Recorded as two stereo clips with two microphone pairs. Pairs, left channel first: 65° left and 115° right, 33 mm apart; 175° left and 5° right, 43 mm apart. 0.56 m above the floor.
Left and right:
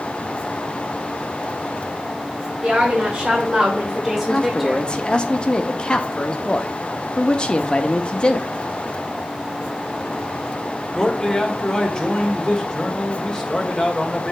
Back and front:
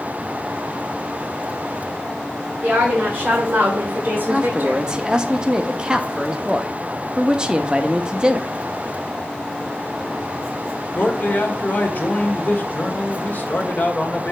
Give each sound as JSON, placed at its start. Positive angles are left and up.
{"t": 2.6, "sound": "a woman speaking", "azimuth_deg": -55, "distance_m": 2.5}
{"t": 4.3, "sound": "a man speaking", "azimuth_deg": 50, "distance_m": 0.7}
{"t": 10.9, "sound": "a man speaking", "azimuth_deg": 130, "distance_m": 1.7}